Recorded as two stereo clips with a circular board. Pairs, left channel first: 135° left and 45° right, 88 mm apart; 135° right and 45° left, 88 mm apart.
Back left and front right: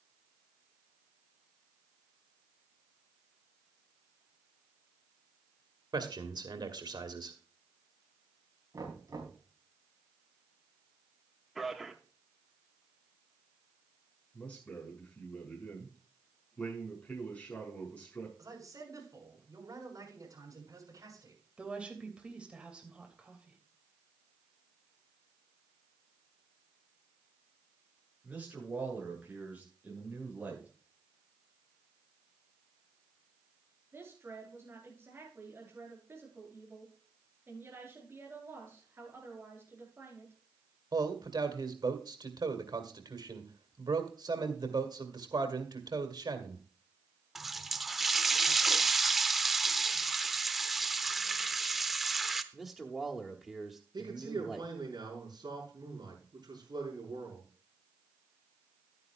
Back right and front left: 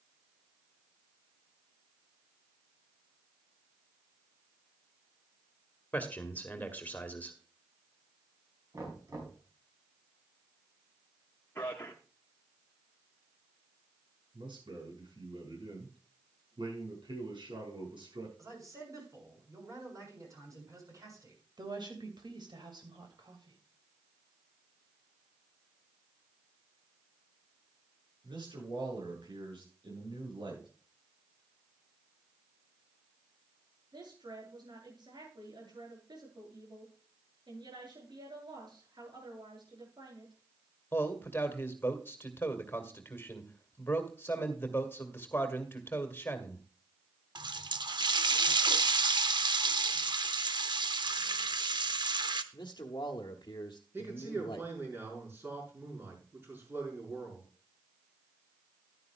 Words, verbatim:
Questions and exercises. Roger. Must start it if you let it in. Laying the palest shadow of a strut. As I've said before, you're rather lacking at times in perspicacity. Though I should be pleased to have some hot coffee. Mister Waller appears in a new light. This dread was not exactly a dread of physical evil, and yet I should be at a loss how otherwise to define it. Hull put out his boats to tow the Constitution. Broke summoned the boats of the squadron to tow the Shannon. Mister Waller appears. He could see her plainly now in the soft moonlight which was flooding the world.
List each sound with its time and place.
5.9 s a man speaking: 65° right, 2 m
8.7 s knocking: straight ahead, 4.5 m
11.6 s a man speaking: 130° right, 1.1 m
14.3 s a man speaking: 60° left, 6 m
18.4 s a man speaking: straight ahead, 7 m
21.6 s a woman speaking: 30° left, 3 m
28.2 s a man speaking: 25° left, 7.5 m
33.9 s a woman speaking: 15° left, 9 m
40.9 s a man speaking: 70° right, 2 m
47.4 s a running tap: 40° left, 0.8 m
52.5 s a man speaking: 135° right, 1.2 m
53.9 s a man speaking: 15° right, 6 m